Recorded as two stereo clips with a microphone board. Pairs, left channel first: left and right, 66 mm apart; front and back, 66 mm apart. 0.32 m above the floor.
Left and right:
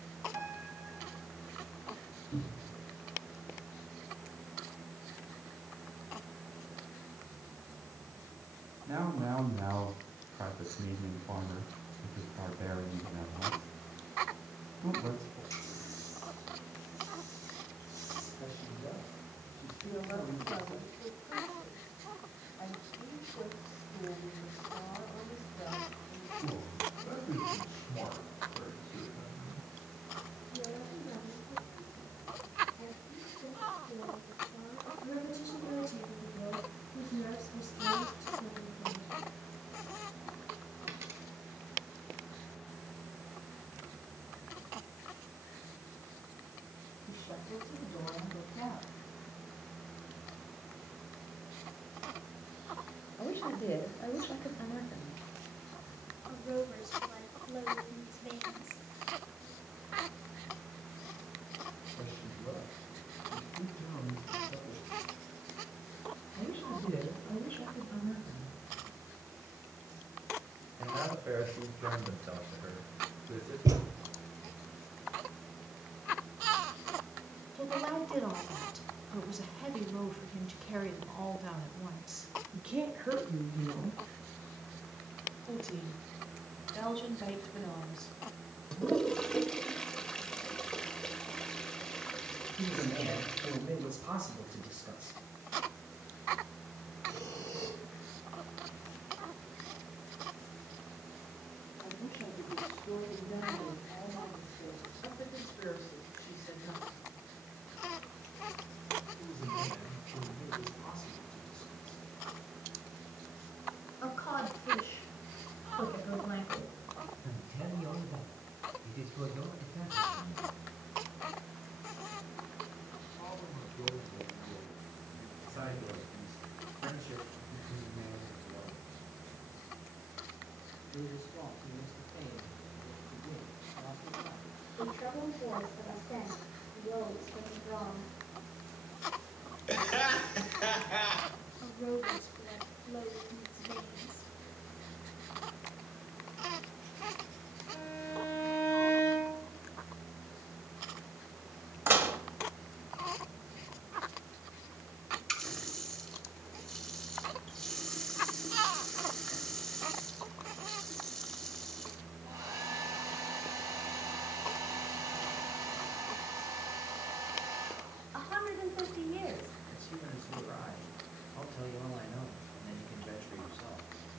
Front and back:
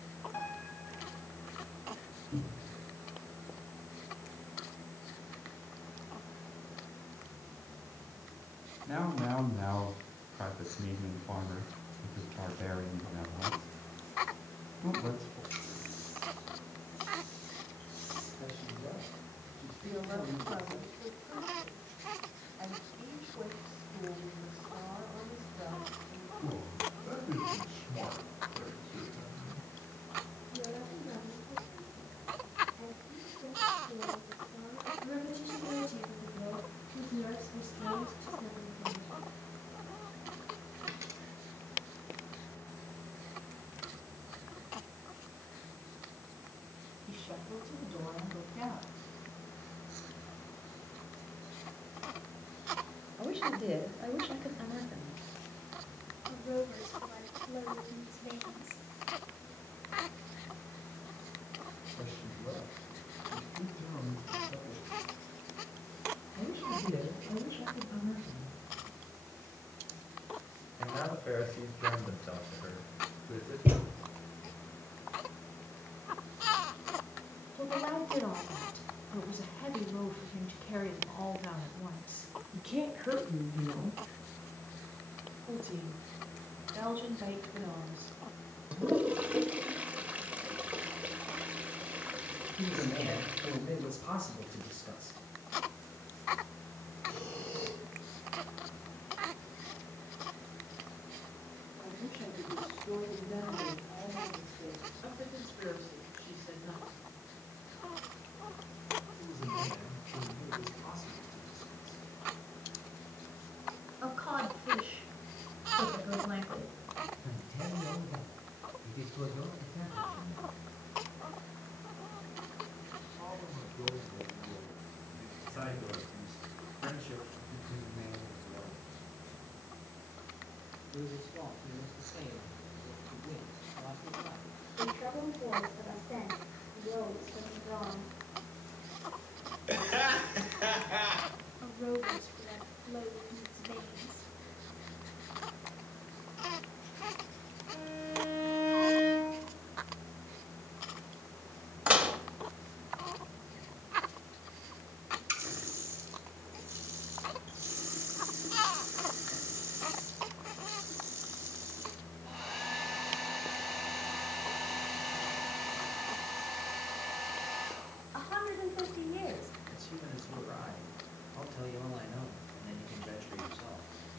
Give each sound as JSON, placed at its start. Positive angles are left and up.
{"t": 0.3, "sound": "a piano", "azimuth_deg": -55, "distance_m": 1.8}
{"t": 2.3, "sound": "a cupboard door", "azimuth_deg": 55, "distance_m": 4.5}
{"t": 8.9, "sound": "a man speaking", "azimuth_deg": -90, "distance_m": 1.5}
{"t": 15.5, "sound": "a running tap", "azimuth_deg": 55, "distance_m": 5.0}
{"t": 18.4, "sound": "a man speaking", "azimuth_deg": 50, "distance_m": 4.0}
{"t": 19.8, "sound": "a woman speaking", "azimuth_deg": 110, "distance_m": 1.4}
{"t": 26.4, "sound": "a man speaking", "azimuth_deg": 70, "distance_m": 2.5}
{"t": 30.5, "sound": "a woman speaking", "azimuth_deg": 45, "distance_m": 4.0}
{"t": 35.0, "sound": "a woman speaking", "azimuth_deg": 60, "distance_m": 4.0}
{"t": 40.9, "sound": "a dropped coin", "azimuth_deg": -140, "distance_m": 0.8}
{"t": 47.1, "sound": "a woman speaking", "azimuth_deg": 90, "distance_m": 3.5}
{"t": 53.2, "sound": "a woman speaking", "azimuth_deg": 105, "distance_m": 1.1}
{"t": 56.3, "sound": "a woman speaking", "azimuth_deg": -15, "distance_m": 1.9}
{"t": 62.0, "sound": "a man speaking", "azimuth_deg": 40, "distance_m": 4.0}
{"t": 66.3, "sound": "a woman speaking", "azimuth_deg": 25, "distance_m": 3.0}
{"t": 70.8, "sound": "a man speaking", "azimuth_deg": -60, "distance_m": 1.6}
{"t": 73.7, "sound": "a thud", "azimuth_deg": -120, "distance_m": 1.5}
{"t": 77.5, "sound": "a woman speaking", "azimuth_deg": -15, "distance_m": 0.9}
{"t": 82.5, "sound": "a woman speaking", "azimuth_deg": -115, "distance_m": 1.1}
{"t": 85.5, "sound": "a woman speaking", "azimuth_deg": 165, "distance_m": 1.4}
{"t": 88.7, "sound": "a toilet flushing", "azimuth_deg": 155, "distance_m": 0.5}
{"t": 92.6, "sound": "a man speaking", "azimuth_deg": -40, "distance_m": 1.6}
{"t": 97.0, "sound": "breathing", "azimuth_deg": 55, "distance_m": 3.5}
{"t": 101.8, "sound": "a woman speaking", "azimuth_deg": 55, "distance_m": 4.5}
{"t": 105.0, "sound": "a woman speaking", "azimuth_deg": 50, "distance_m": 4.5}
{"t": 109.2, "sound": "a man speaking", "azimuth_deg": 15, "distance_m": 2.5}
{"t": 114.0, "sound": "a woman speaking", "azimuth_deg": 115, "distance_m": 1.8}
{"t": 117.2, "sound": "a man speaking", "azimuth_deg": -35, "distance_m": 3.0}
{"t": 123.2, "sound": "a man speaking", "azimuth_deg": 90, "distance_m": 3.0}
{"t": 125.5, "sound": "a man speaking", "azimuth_deg": -75, "distance_m": 3.0}
{"t": 130.9, "sound": "a man speaking", "azimuth_deg": 55, "distance_m": 4.5}
{"t": 134.8, "sound": "a woman speaking", "azimuth_deg": 50, "distance_m": 4.5}
{"t": 139.7, "sound": "laughter", "azimuth_deg": 145, "distance_m": 1.0}
{"t": 141.6, "sound": "a woman speaking", "azimuth_deg": 50, "distance_m": 1.2}
{"t": 147.7, "sound": "a violin", "azimuth_deg": 45, "distance_m": 3.5}
{"t": 151.9, "sound": "dishes clattering", "azimuth_deg": -120, "distance_m": 0.7}
{"t": 155.3, "sound": "a running tap", "azimuth_deg": 165, "distance_m": 0.8}
{"t": 162.2, "sound": "a hair dryer", "azimuth_deg": -85, "distance_m": 1.7}
{"t": 168.1, "sound": "a woman speaking", "azimuth_deg": -30, "distance_m": 1.5}
{"t": 169.7, "sound": "a man speaking", "azimuth_deg": 75, "distance_m": 1.6}